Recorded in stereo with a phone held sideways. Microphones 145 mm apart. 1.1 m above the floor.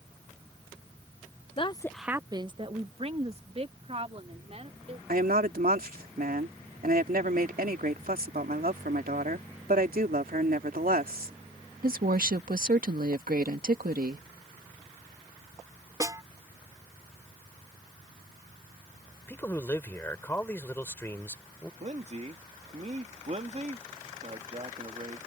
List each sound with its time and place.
1.6 s a woman speaking: 40° left (ahead or behind); by 5.0 s 45° right (ahead or behind)
5.1 s a woman speaking: 80° right
11.8 s a woman speaking: 75° right (ahead or behind)
16.0 s a snare drum: 25° right (ahead or behind)
19.3 s a man speaking: 15° left (ahead or behind)
21.8 s a man speaking: 50° right (ahead or behind)